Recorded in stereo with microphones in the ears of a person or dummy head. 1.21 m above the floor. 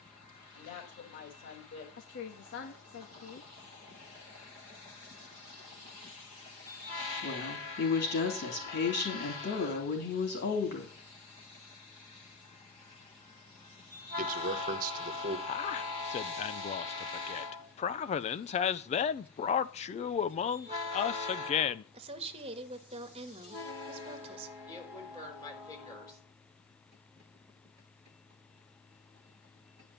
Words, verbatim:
That's what my son did. After the sunset view, Well, he was just as patient and thorough when he was older. It's a reference to the full. Ah, said Pangloss to Paquette. Providence has then brought you amongst us again. associated with Bill Enlow, Hespertus. It would burn my fingers.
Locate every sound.
0.6 s a woman speaking: 55° left (ahead or behind), 3 m
2.0 s a woman speaking: 60° left (ahead or behind), 1.5 m
7.2 s a woman speaking: 50° left (ahead or behind), 3 m
14.2 s a man speaking: 40° right (ahead or behind), 1.4 m
15.5 s a man speaking: 25° left (ahead or behind), 0.5 m
21.9 s a woman speaking: 25° right (ahead or behind), 1.6 m
24.7 s a woman speaking: 20° left (ahead or behind), 3 m